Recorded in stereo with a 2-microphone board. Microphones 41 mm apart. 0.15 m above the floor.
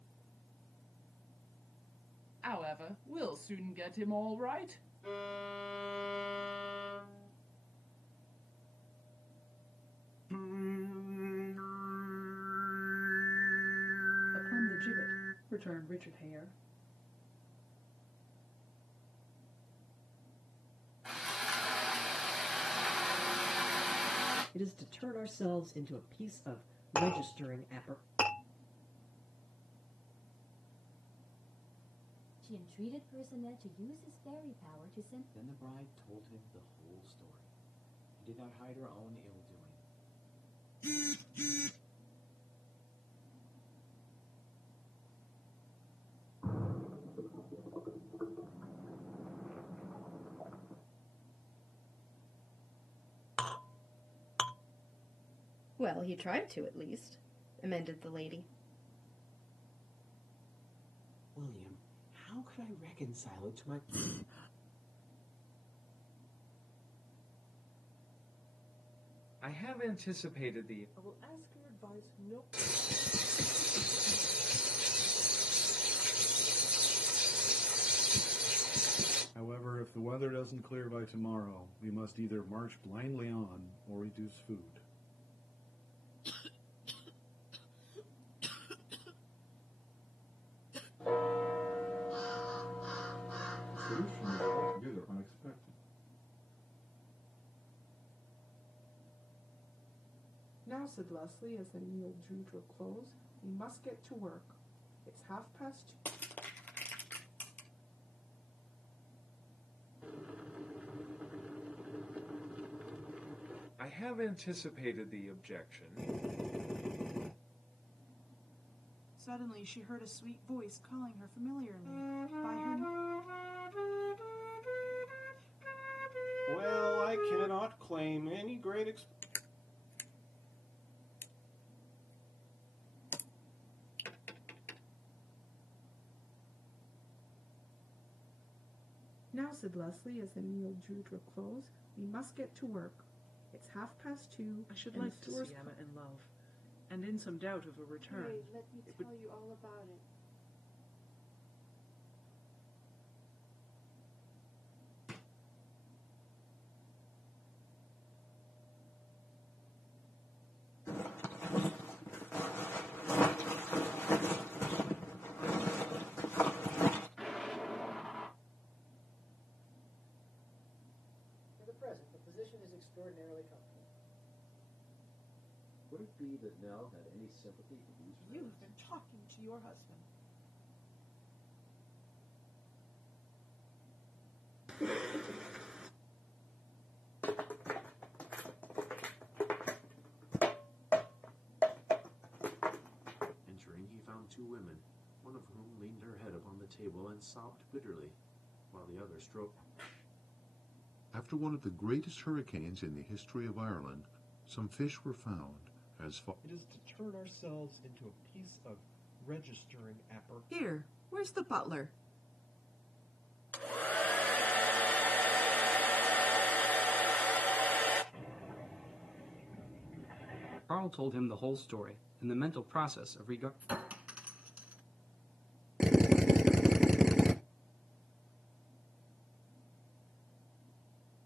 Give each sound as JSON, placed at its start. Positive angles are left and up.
{"t": 2.4, "sound": "a woman speaking", "side_deg": -40, "distance_m": 2.0}
{"t": 5.0, "sound": "a violin", "side_deg": 10, "distance_m": 6.0}
{"t": 10.3, "sound": "singing", "side_deg": 5, "distance_m": 1.3}
{"t": 14.3, "sound": "a woman speaking", "side_deg": 25, "distance_m": 7.5}
{"t": 21.1, "sound": "sawing", "side_deg": 0, "distance_m": 7.0}
{"t": 24.5, "sound": "a man speaking", "side_deg": 5, "distance_m": 2.0}
{"t": 26.9, "sound": "a clink", "side_deg": 35, "distance_m": 4.5}
{"t": 32.4, "sound": "a woman speaking", "side_deg": 15, "distance_m": 5.0}
{"t": 35.3, "sound": "a man speaking", "side_deg": 5, "distance_m": 5.0}
{"t": 40.8, "sound": "a phone buzzing", "side_deg": 70, "distance_m": 1.7}
{"t": 46.4, "sound": "a splash", "side_deg": -10, "distance_m": 4.5}
{"t": 53.4, "sound": "a clink", "side_deg": 15, "distance_m": 0.8}
{"t": 55.8, "sound": "a woman speaking", "side_deg": -5, "distance_m": 2.5}
{"t": 61.4, "sound": "a woman speaking", "side_deg": 10, "distance_m": 5.0}
{"t": 63.9, "sound": "breathing", "side_deg": 45, "distance_m": 0.6}
{"t": 69.4, "sound": "a man speaking", "side_deg": 20, "distance_m": 3.0}
{"t": 71.0, "sound": "a woman speaking", "side_deg": 50, "distance_m": 5.0}
{"t": 72.5, "sound": "a bird", "side_deg": -30, "distance_m": 2.5}
{"t": 79.3, "sound": "a man speaking", "side_deg": 60, "distance_m": 2.5}
{"t": 86.2, "sound": "a cough", "side_deg": 30, "distance_m": 1.6}
{"t": 91.0, "sound": "a bell", "side_deg": 25, "distance_m": 6.0}
{"t": 93.7, "sound": "a man speaking", "side_deg": 30, "distance_m": 5.5}
{"t": 100.7, "sound": "a woman speaking", "side_deg": 30, "distance_m": 6.0}
{"t": 106.0, "sound": "crushing", "side_deg": 50, "distance_m": 3.5}
{"t": 110.0, "sound": "boiling", "side_deg": -30, "distance_m": 2.0}
{"t": 113.8, "sound": "a man speaking", "side_deg": -5, "distance_m": 2.5}
{"t": 116.0, "sound": "a drill", "side_deg": 15, "distance_m": 7.0}
{"t": 119.2, "sound": "a woman speaking", "side_deg": 15, "distance_m": 1.7}
{"t": 121.8, "sound": "a flute", "side_deg": 15, "distance_m": 1.2}
{"t": 126.5, "sound": "a man speaking", "side_deg": 0, "distance_m": 4.5}
{"t": 129.2, "sound": "crushing", "side_deg": 70, "distance_m": 0.6}
{"t": 134.1, "sound": "tapping", "side_deg": 60, "distance_m": 1.8}
{"t": 139.3, "sound": "a woman speaking", "side_deg": -5, "distance_m": 1.9}
{"t": 144.7, "sound": "a woman speaking", "side_deg": 30, "distance_m": 2.5}
{"t": 148.1, "sound": "a woman speaking", "side_deg": 25, "distance_m": 8.5}
{"t": 155.1, "sound": "a drawer", "side_deg": -5, "distance_m": 5.5}
{"t": 160.9, "sound": "a zipper", "side_deg": 80, "distance_m": 3.0}
{"t": 167.2, "sound": "an explosion", "side_deg": 10, "distance_m": 7.5}
{"t": 171.6, "sound": "a man speaking", "side_deg": 30, "distance_m": 8.0}
{"t": 175.9, "sound": "a man speaking", "side_deg": 15, "distance_m": 5.5}
{"t": 178.2, "sound": "a woman speaking", "side_deg": 65, "distance_m": 3.0}
{"t": 184.7, "sound": "a cough", "side_deg": -25, "distance_m": 2.5}
{"t": 187.2, "sound": "a rattle", "side_deg": 40, "distance_m": 1.1}
{"t": 193.5, "sound": "a man speaking", "side_deg": -5, "distance_m": 5.5}
{"t": 199.6, "sound": "a crack", "side_deg": 10, "distance_m": 9.5}
{"t": 201.1, "sound": "a man speaking", "side_deg": -5, "distance_m": 1.1}
{"t": 206.4, "sound": "a man speaking", "side_deg": 40, "distance_m": 3.0}
{"t": 210.5, "sound": "a woman speaking", "side_deg": -15, "distance_m": 1.1}
{"t": 213.5, "sound": "a hair dryer", "side_deg": 45, "distance_m": 2.0}
{"t": 218.1, "sound": "breathing", "side_deg": 25, "distance_m": 9.0}
{"t": 220.7, "sound": "a man speaking", "side_deg": -20, "distance_m": 1.4}
{"t": 223.6, "sound": "a clink", "side_deg": -35, "distance_m": 1.3}
{"t": 225.8, "sound": "a drill", "side_deg": -15, "distance_m": 2.0}